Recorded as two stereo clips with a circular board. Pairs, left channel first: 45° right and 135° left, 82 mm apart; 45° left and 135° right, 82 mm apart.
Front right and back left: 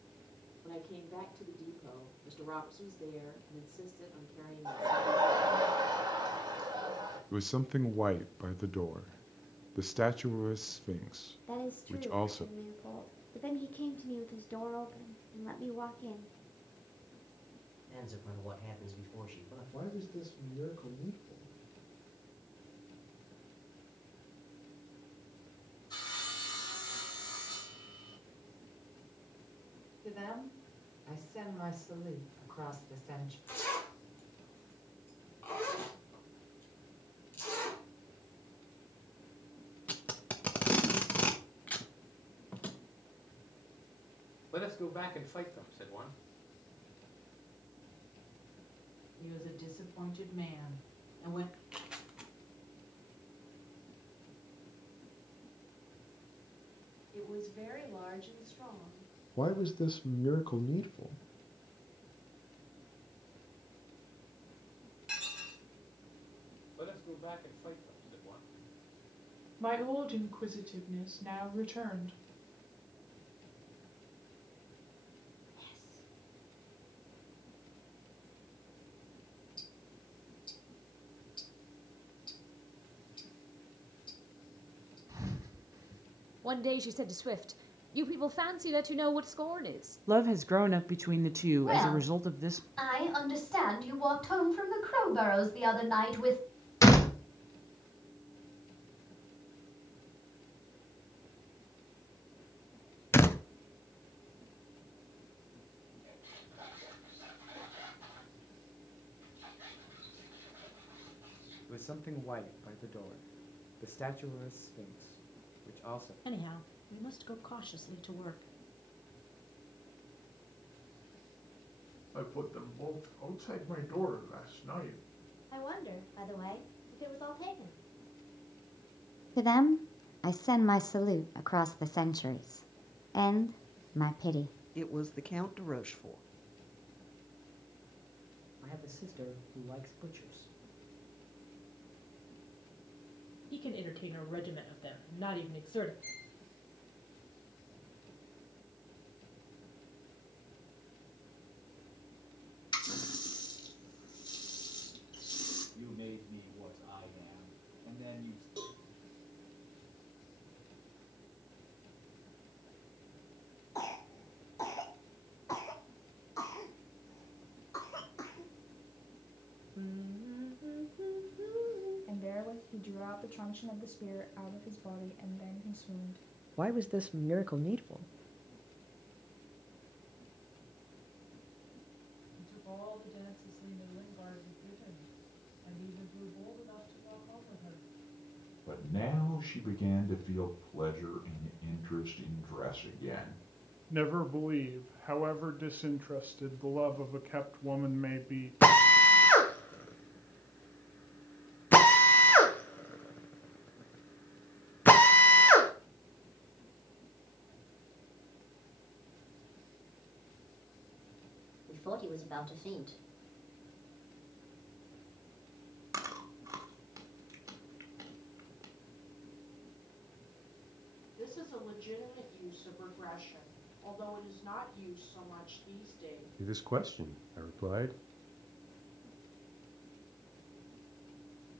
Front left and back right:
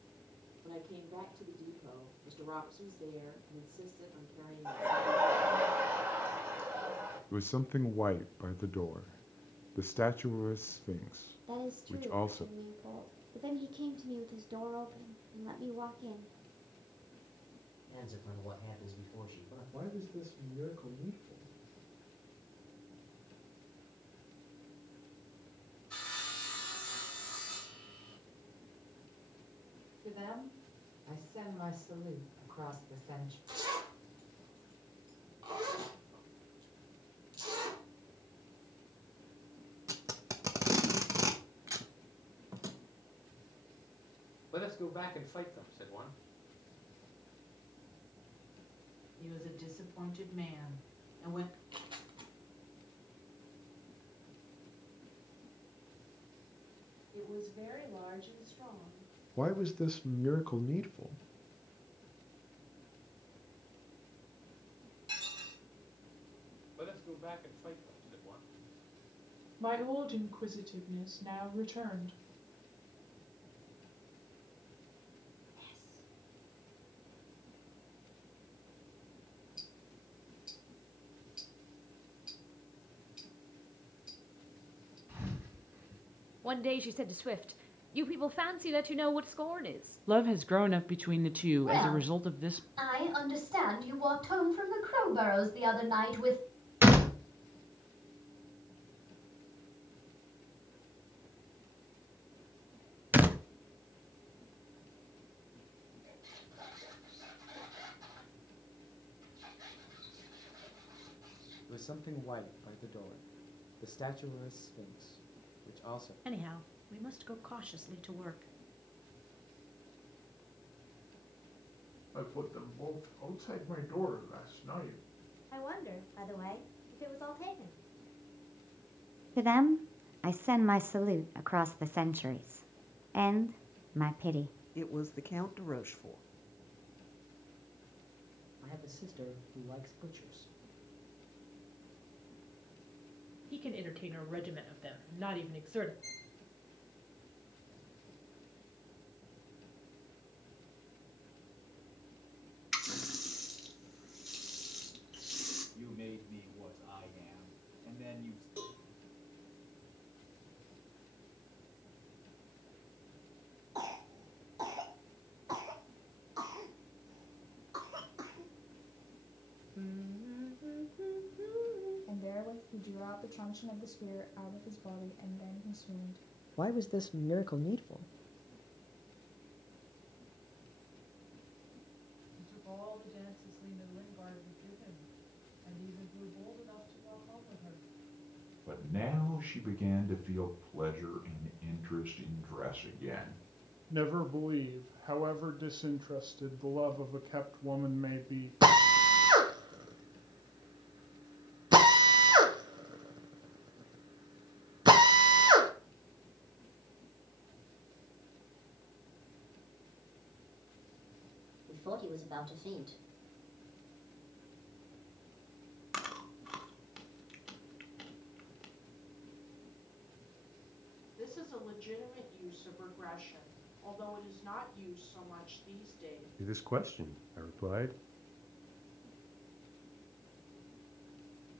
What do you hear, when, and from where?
0.6 s a woman speaking: 125° right, 4 m
4.7 s laughter: 165° left, 2.5 m
7.3 s a man speaking: 50° left, 0.5 m
11.5 s a woman speaking: 115° right, 1.4 m
17.9 s a man speaking: 30° left, 2.5 m
19.7 s a man speaking: 80° right, 2.5 m
25.9 s sawing: 30° right, 3.5 m
30.0 s a woman speaking: 130° right, 4 m
33.5 s a zipper: 110° right, 2.5 m
39.9 s tape being pulled: 110° right, 1.1 m
44.5 s a man speaking: 5° left, 3 m
49.2 s a woman speaking: 30° right, 4 m
51.5 s tearing paper: 145° right, 1.2 m
57.1 s a woman speaking: 125° right, 4.5 m
59.4 s a man speaking: 35° right, 0.9 m
65.1 s dishes clattering: 145° right, 3 m
66.8 s a man speaking: 50° right, 3.5 m
69.6 s a woman speaking: 150° right, 2.5 m
75.5 s whispering: 85° right, 3.5 m
79.6 s ticking: 55° right, 2.5 m
85.1 s a thud: 170° left, 2.5 m
86.4 s a woman speaking: 160° left, 0.6 m
90.1 s a woman speaking: 165° left, 0.5 m
91.6 s a woman speaking: 125° right, 5 m
96.8 s a door slam: 80° right, 1.4 m
103.1 s a door slam: 80° right, 0.6 m
106.0 s a squeak: 165° right, 3.5 m
111.7 s a man speaking: 20° left, 1.3 m
116.2 s a woman speaking: 60° right, 1.2 m
122.1 s a man speaking: 5° right, 3 m
125.5 s a woman speaking: 10° right, 1.6 m
129.4 s a woman speaking: 75° right, 0.6 m
134.8 s a woman speaking: 20° left, 0.6 m
138.6 s a man speaking: 170° right, 2.0 m
143.5 s a woman speaking: 55° right, 2 m
146.0 s a violin: 75° left, 1.9 m
152.7 s a running tap: 50° right, 1.6 m
155.8 s a man speaking: 170° left, 2 m
158.6 s a cowbell: 160° left, 2 m
163.8 s a cough: 95° right, 0.9 m
169.8 s singing: 170° left, 1.3 m
172.1 s a woman speaking: 20° left, 0.9 m
176.6 s a man speaking: 60° left, 0.5 m
182.4 s a woman speaking: 60° right, 4 m
188.7 s a man speaking: 65° right, 2 m
193.9 s a man speaking: 155° right, 1.1 m
198.6 s a drill: 110° right, 1.1 m
211.7 s a woman speaking: 120° right, 3 m
215.9 s chewing: 145° left, 1.6 m
221.2 s a woman speaking: 35° right, 4.5 m
226.4 s a man speaking: 170° left, 0.6 m